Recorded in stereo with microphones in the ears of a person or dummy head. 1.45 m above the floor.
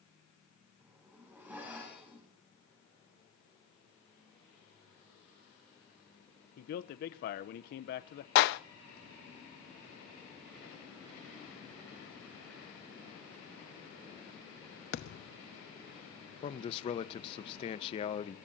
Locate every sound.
0.8 s a zipper: 15° right (ahead or behind), 7.5 m
6.6 s a man speaking: 60° left (ahead or behind), 0.9 m
8.3 s a clap: 70° left (ahead or behind), 1.1 m
14.9 s a thud: 45° left (ahead or behind), 1.0 m
16.4 s a man speaking: 35° left (ahead or behind), 1.2 m